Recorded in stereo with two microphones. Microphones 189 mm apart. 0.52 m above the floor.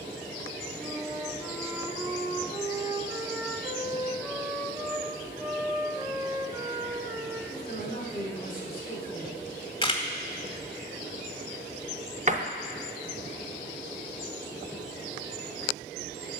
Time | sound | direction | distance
0.8 | a flute | 10° right (ahead or behind) | 0.9 m
7.5 | a man speaking | 50° left (ahead or behind) | 1.9 m
9.8 | a camera shutter | 25° left (ahead or behind) | 0.9 m
12.3 | a door slam | 40° right (ahead or behind) | 0.6 m